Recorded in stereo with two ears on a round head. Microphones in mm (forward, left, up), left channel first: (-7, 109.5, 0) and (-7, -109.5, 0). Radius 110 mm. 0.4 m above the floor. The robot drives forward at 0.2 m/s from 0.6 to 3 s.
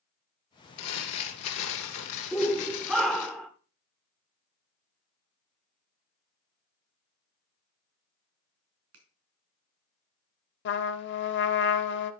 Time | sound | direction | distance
0.8 | crumpling | 65° left (ahead or behind) | 1.2 m
2.3 | a shout | 5° left (ahead or behind) | 0.8 m
8.9 | a finger snap | 60° right (ahead or behind) | 2.5 m
10.7 | a trumpet | 50° left (ahead or behind) | 0.6 m